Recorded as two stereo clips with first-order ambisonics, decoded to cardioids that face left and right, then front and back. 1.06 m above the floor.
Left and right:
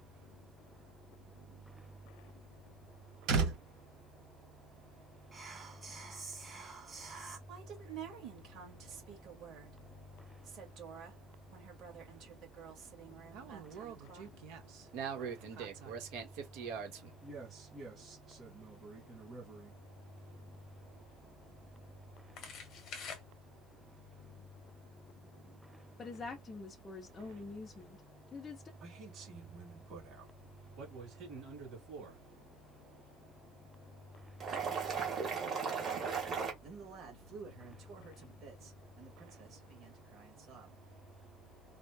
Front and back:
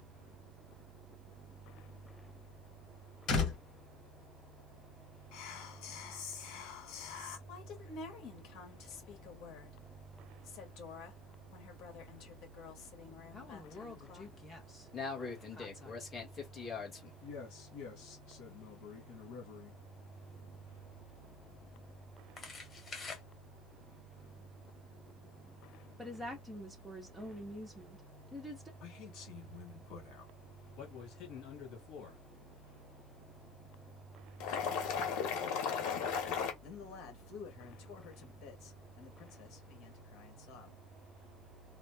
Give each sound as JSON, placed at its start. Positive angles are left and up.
{"t": 3.3, "sound": "a door slam", "azimuth_deg": -60, "distance_m": 3.0}
{"t": 5.3, "sound": "whispering", "azimuth_deg": -15, "distance_m": 1.4}
{"t": 7.5, "sound": "a woman speaking", "azimuth_deg": -40, "distance_m": 1.9}
{"t": 13.3, "sound": "a woman speaking", "azimuth_deg": -75, "distance_m": 1.2}
{"t": 14.9, "sound": "a man speaking", "azimuth_deg": -75, "distance_m": 1.4}
{"t": 17.2, "sound": "a man speaking", "azimuth_deg": -20, "distance_m": 1.6}
{"t": 22.4, "sound": "tearing paper", "azimuth_deg": 65, "distance_m": 1.0}
{"t": 26.0, "sound": "a woman speaking", "azimuth_deg": 115, "distance_m": 0.7}
{"t": 28.8, "sound": "a man speaking", "azimuth_deg": -35, "distance_m": 2.0}
{"t": 30.8, "sound": "a man speaking", "azimuth_deg": -35, "distance_m": 2.0}
{"t": 34.4, "sound": "boiling", "azimuth_deg": -25, "distance_m": 1.2}
{"t": 36.6, "sound": "a man speaking", "azimuth_deg": -35, "distance_m": 1.7}